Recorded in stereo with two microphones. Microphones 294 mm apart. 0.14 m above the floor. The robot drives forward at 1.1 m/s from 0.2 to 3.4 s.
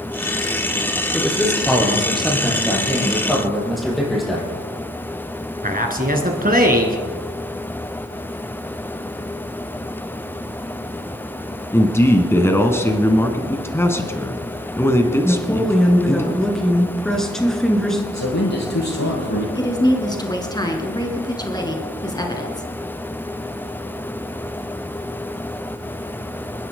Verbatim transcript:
It was this colonist which sometimes got him into trouble with Mister Bickersdyke. Perhaps he has the plague. Indeed, they had all seemed remarkably taciturn, and when they did Napoleon, without looking, pressed two fingers. The wind is too strong for me. It is needless to waste time in recapitulating his evidence.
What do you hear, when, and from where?
1.1 s a man speaking: centre (ahead or behind), 2 m
5.6 s a man speaking: 30° right (ahead or behind), 1.7 m
11.7 s a man speaking: 10° left (ahead or behind), 1.2 m
15.2 s a woman speaking: centre (ahead or behind), 2 m
18.1 s a man speaking: 60° left (ahead or behind), 4 m
19.6 s a woman speaking: 15° left (ahead or behind), 1.7 m